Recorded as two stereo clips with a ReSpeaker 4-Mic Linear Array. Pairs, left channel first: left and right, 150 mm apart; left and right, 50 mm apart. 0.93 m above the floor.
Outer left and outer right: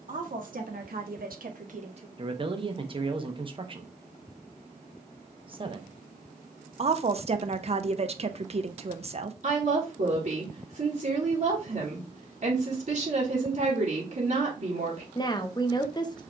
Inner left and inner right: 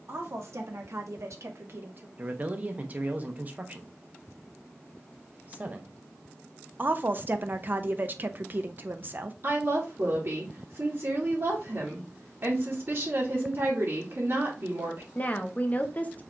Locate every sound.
0.1 s a woman speaking: 55° right (ahead or behind), 1.6 m; by 2.1 s 40° right (ahead or behind), 1.1 m
2.2 s a man speaking: 35° right (ahead or behind), 0.9 m
6.8 s a woman speaking: 40° right (ahead or behind), 0.6 m
9.4 s a woman speaking: 50° right (ahead or behind), 1.8 m
15.2 s a woman speaking: 30° left (ahead or behind), 0.8 m